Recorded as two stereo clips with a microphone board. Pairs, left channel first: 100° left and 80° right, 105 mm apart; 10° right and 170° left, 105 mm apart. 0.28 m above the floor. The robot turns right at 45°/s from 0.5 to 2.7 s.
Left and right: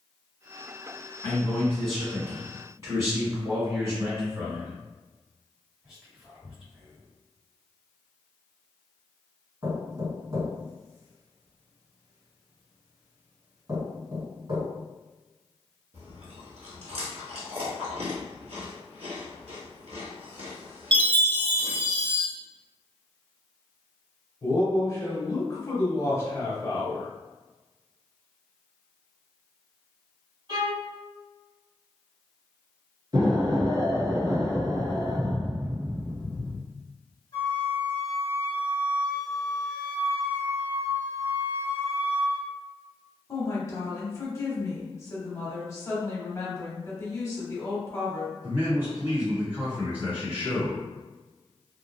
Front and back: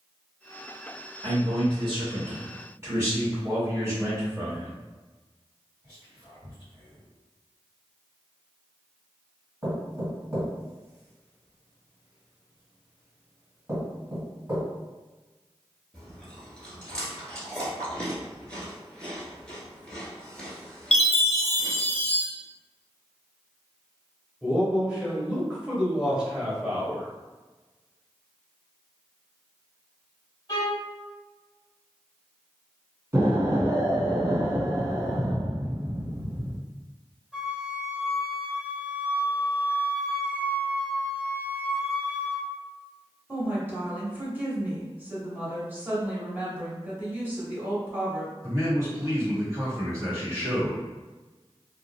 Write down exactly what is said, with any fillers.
I am going to the serpent to receive twelve years' rent from him. Lobo shall look for the lost half hour. "Oh, my darling, forgive me," said the mother, suddenly remembering that the use of the old proverb, "The man was pleased with the confidence that she showed."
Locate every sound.
1.2 s a man speaking: 160° left, 1.6 m; by 4.8 s 130° right, 1.6 m
5.8 s whispering: 160° right, 1.8 m
9.6 s knocking: 120° right, 1.9 m
15.9 s chewing: 90° right, 1.1 m
20.9 s a chime: 35° right, 0.6 m
24.4 s a man speaking: 95° left, 1.0 m
30.5 s a violin: 55° right, 1.0 m
33.1 s an explosion: 125° right, 0.7 m
37.3 s a flute: 95° left, 0.6 m
43.3 s a woman speaking: 115° left, 1.0 m
48.4 s a man speaking: 140° right, 1.4 m